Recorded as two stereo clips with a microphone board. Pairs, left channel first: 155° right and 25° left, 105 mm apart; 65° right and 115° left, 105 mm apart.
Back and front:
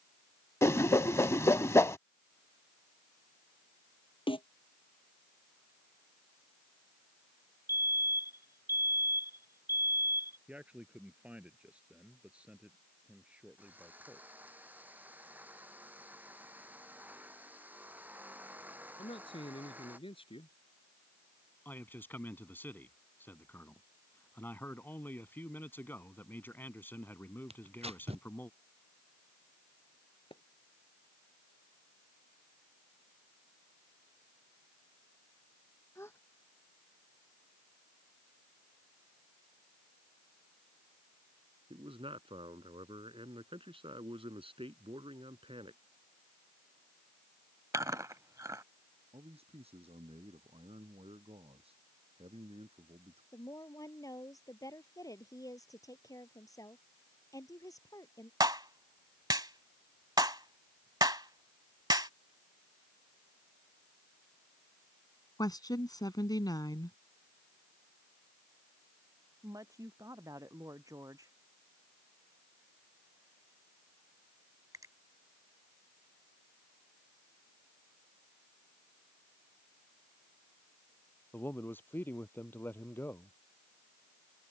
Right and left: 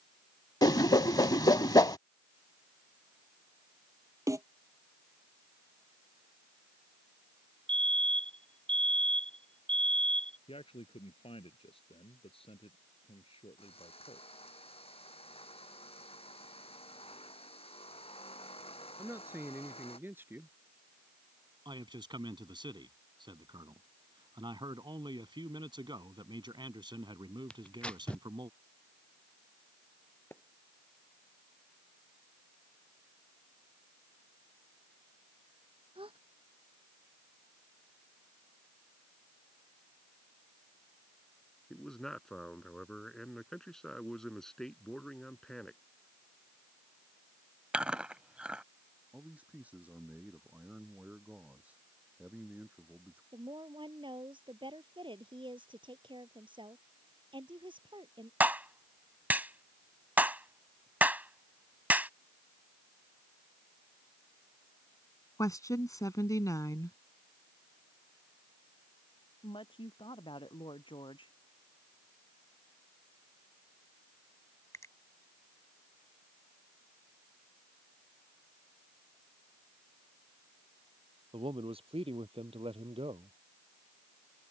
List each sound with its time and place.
0.6 s a whoosh: 105° right
4.3 s a snare drum: 170° left
7.7 s a fire alarm: 85° left
10.5 s a man speaking: 55° right
13.6 s sawing: 50° right
19.0 s a man speaking: straight behind
21.6 s a man speaking: 135° left
27.5 s tearing paper: 10° left
30.3 s a splash: 130° right
36.0 s a gasp: 135° left
41.7 s a man speaking: 15° left
47.7 s chewing: 40° left
49.1 s a man speaking: 35° left
53.3 s a woman speaking: 145° left
58.4 s a clap: 45° left
65.4 s a woman speaking: 115° right
69.4 s a woman speaking: 35° right
74.7 s a finger snap: 20° right
81.3 s a man speaking: 130° left